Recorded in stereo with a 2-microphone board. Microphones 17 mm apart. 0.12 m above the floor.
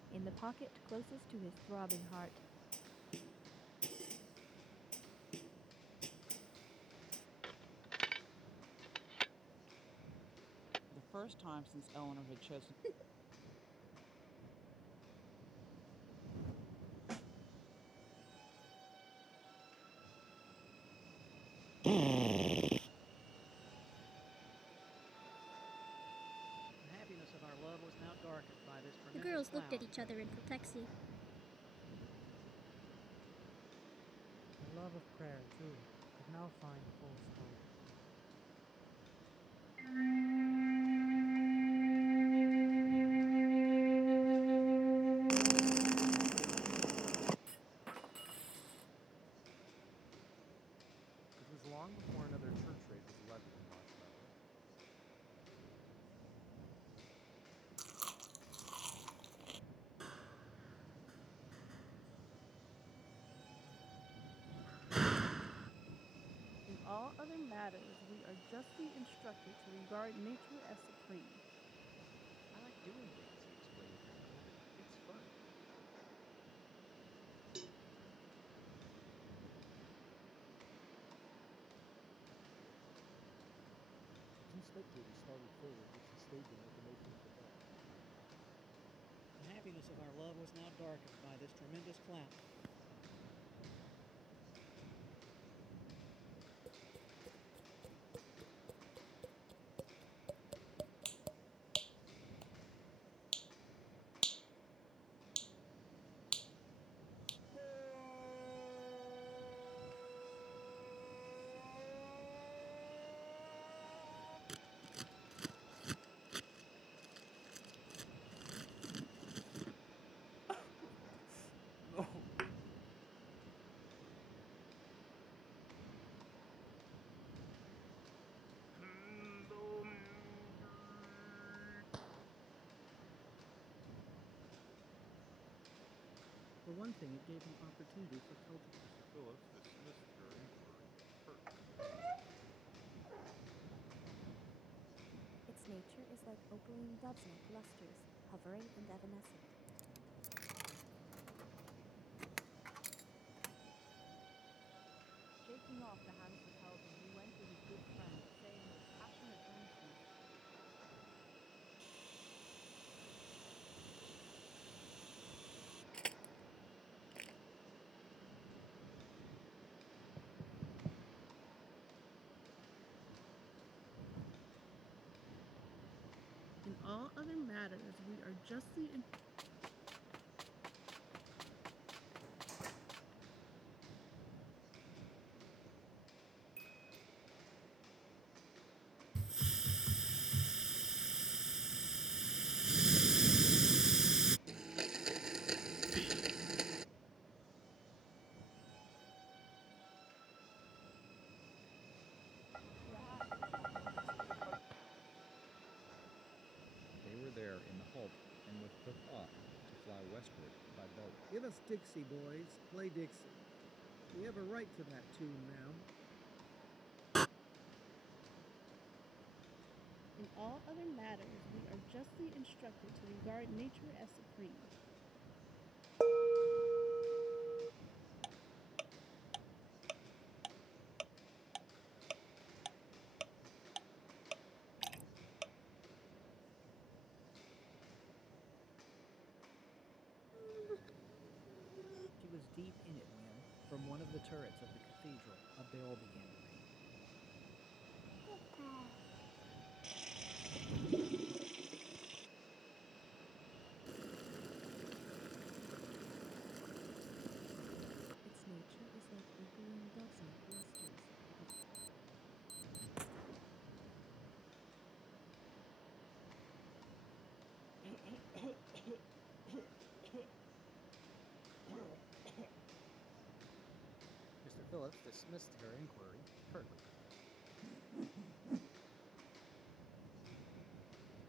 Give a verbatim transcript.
in the pocket closest to his throbbing heart. The first time since Eleanor had chosen... of our love was now darkened by this tremendous The girls cloud. Looked at each other in perplexity. The love of prayer, too, could now find full scope. It was long before another church race was elected in Marshmallow. In all other matters, we are justly instructed to regard nature as supreme. I like doing things, he explained. It's fun. Two spectators started forward, which the staging with the motion of the ball. The happiness of our love was now darkened by this tremendous cloud. For one thing, it gave him opportunity for culture. Mister Phillips dismissed your inquiry. Its nature is like opaline dove's-neck lusters, hovering and evanescent. Shaking off the hands that held him, he went to his good friend, saying with passionate earnestness, in all other matters, we are justly in there in the Hulk and was took off to fly westward by boat. Give us Dixie, boys. Play Dixie. We have a right to that tune now. In all other matters, we are justly instructed to regard nature as supreme. Was deep in it when, from one of the turrets of the cathedral, a bell began to ring. Its nature is like opaline dove's-neck lusters. Mister Phillips dismissed her inquiry curtly.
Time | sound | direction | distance
0.1 | a woman speaking | 45° left (ahead or behind) | ?
1.9 | a snare drum | 60° left (ahead or behind) | ?
7.4 | a dropped coin | 45° left (ahead or behind) | ?
10.9 | a woman speaking | 50° right (ahead or behind) | ?
12.8 | a giggle | 10° left (ahead or behind) | ?
17.1 | a snare drum | 15° right (ahead or behind) | ?
21.8 | a drill | 50° left (ahead or behind) | ?
25.1 | a violin | 45° left (ahead or behind) | ?
26.8 | a man speaking | 35° right (ahead or behind) | ?
29.1 | a woman speaking | 25° right (ahead or behind) | ?
34.6 | a man speaking | 20° right (ahead or behind) | ?
39.8 | a flute | 20° left (ahead or behind) | ?
45.3 | frying | 65° left (ahead or behind) | ?
47.5 | a clunk | 30° right (ahead or behind) | ?
51.4 | a man speaking | 30° left (ahead or behind) | ?
57.8 | chewing | 20° right (ahead or behind) | ?
60.0 | a door slam | 25° right (ahead or behind) | ?
66.7 | a woman speaking | 50° right (ahead or behind) | ?
72.5 | a man speaking | 40° left (ahead or behind) | ?
77.5 | a cowbell | 40° right (ahead or behind) | ?
84.4 | a man speaking | 15° left (ahead or behind) | ?
89.4 | a man speaking | 30° left (ahead or behind) | ?
92.4 | a crack | 30° right (ahead or behind) | ?
96.7 | tapping | 35° right (ahead or behind) | ?
101.0 | a finger snap | 55° left (ahead or behind) | ?
107.5 | a shout | 60° left (ahead or behind) | ?
114.5 | scissors | 25° right (ahead or behind) | ?
120.5 | crying | 40° left (ahead or behind) | ?
122.4 | a thud | 5° right (ahead or behind) | ?
128.7 | singing | 70° right (ahead or behind) | ?
131.9 | a gunshot | 35° right (ahead or behind) | ?
136.7 | a man speaking | 10° left (ahead or behind) | ?
138.8 | a man speaking | 80° right | ?
141.5 | a squeak | 65° right (ahead or behind) | ?
145.5 | a woman speaking | centre (ahead or behind) | ?
149.7 | a dropped coin | 10° right (ahead or behind) | ?
155.4 | a woman speaking | 25° left (ahead or behind) | ?
161.8 | sawing | 35° right (ahead or behind) | ?
165.9 | crushing | 60° left (ahead or behind) | ?
170.2 | knocking | 10° right (ahead or behind) | ?
176.7 | a woman speaking | 20° right (ahead or behind) | ?
179.1 | running footsteps | 10° right (ahead or behind) | ?
182.2 | a door slam | centre (ahead or behind) | ?
186.6 | a chime | 35° left (ahead or behind) | ?
189.2 | a hiss | 35° right (ahead or behind) | ?
194.5 | a blender | 35° right (ahead or behind) | ?
195.8 | whispering | 25° right (ahead or behind) | ?
202.5 | tapping | 55° left (ahead or behind) | ?
204.7 | a gunshot | 60° right (ahead or behind) | ?
207.1 | a man speaking | 45° left (ahead or behind) | ?
211.3 | a man speaking | 10° right (ahead or behind) | ?
217.2 | a door slam | 15° left (ahead or behind) | ?
220.2 | a woman speaking | 55° right (ahead or behind) | ?
226.0 | a bell | 10° left (ahead or behind) | ?
228.2 | ticking | 25° right (ahead or behind) | ?
234.8 | a splash | centre (ahead or behind) | ?
240.3 | laughter | 35° left (ahead or behind) | ?
242.2 | a man speaking | 20° left (ahead or behind) | ?
248.2 | a child speaking | 25° left (ahead or behind) | ?
249.8 | a toilet flushing | 35° right (ahead or behind) | ?
253.9 | boiling | centre (ahead or behind) | ?
258.2 | a woman speaking | 20° right (ahead or behind) | ?
260.5 | an alarm | 15° left (ahead or behind) | ?
263.0 | a gunshot | 45° right (ahead or behind) | ?
267.8 | a cough | 35° left (ahead or behind) | ?
274.4 | a man speaking | 75° left (ahead or behind) | ?
277.6 | a whoosh | 25° right (ahead or behind) | ?